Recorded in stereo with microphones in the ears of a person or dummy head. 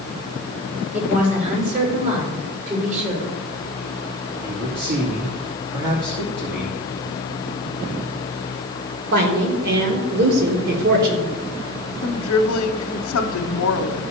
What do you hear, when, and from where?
0.9 s a woman speaking: 45° right (ahead or behind), 6.5 m
4.4 s a man speaking: 75° right (ahead or behind), 3 m
9.1 s a woman speaking: 60° right (ahead or behind), 4 m
12.0 s a woman speaking: 80° left, 1.1 m